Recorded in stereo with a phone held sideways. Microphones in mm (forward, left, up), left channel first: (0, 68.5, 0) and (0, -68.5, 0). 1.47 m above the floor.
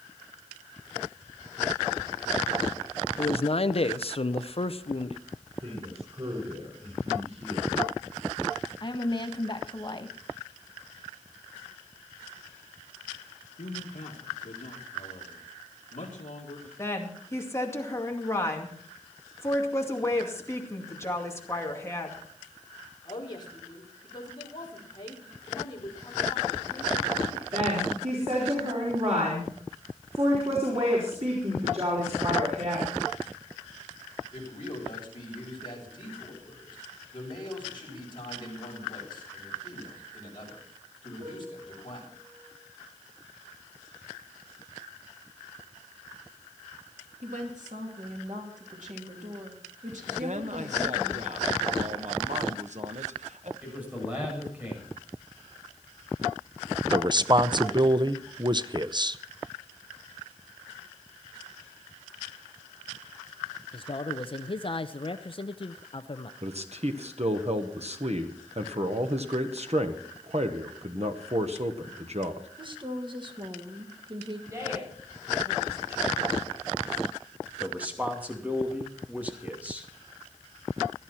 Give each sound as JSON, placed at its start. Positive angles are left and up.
{"t": 3.2, "sound": "a man speaking", "side_deg": 45, "distance_m": 0.7}
{"t": 5.6, "sound": "a man speaking", "side_deg": -60, "distance_m": 5.0}
{"t": 8.8, "sound": "a woman speaking", "side_deg": 35, "distance_m": 1.3}
{"t": 13.6, "sound": "a man speaking", "side_deg": 65, "distance_m": 2.0}
{"t": 16.8, "sound": "a woman speaking", "side_deg": 20, "distance_m": 2.5}
{"t": 23.1, "sound": "a woman speaking", "side_deg": 35, "distance_m": 4.5}
{"t": 27.5, "sound": "a woman speaking", "side_deg": -60, "distance_m": 4.5}
{"t": 34.3, "sound": "a man speaking", "side_deg": 35, "distance_m": 5.5}
{"t": 41.2, "sound": "a piano", "side_deg": -55, "distance_m": 9.5}
{"t": 47.2, "sound": "a woman speaking", "side_deg": -70, "distance_m": 3.0}
{"t": 50.2, "sound": "a man speaking", "side_deg": -65, "distance_m": 1.0}
{"t": 53.6, "sound": "a man speaking", "side_deg": -10, "distance_m": 7.0}
{"t": 56.9, "sound": "a man speaking", "side_deg": -35, "distance_m": 0.6}
{"t": 63.7, "sound": "a man speaking", "side_deg": 40, "distance_m": 0.5}
{"t": 66.4, "sound": "a man speaking", "side_deg": -55, "distance_m": 1.0}
{"t": 72.6, "sound": "a woman speaking", "side_deg": -40, "distance_m": 1.8}
{"t": 74.5, "sound": "a woman speaking", "side_deg": -20, "distance_m": 7.5}
{"t": 77.6, "sound": "a man speaking", "side_deg": -10, "distance_m": 2.5}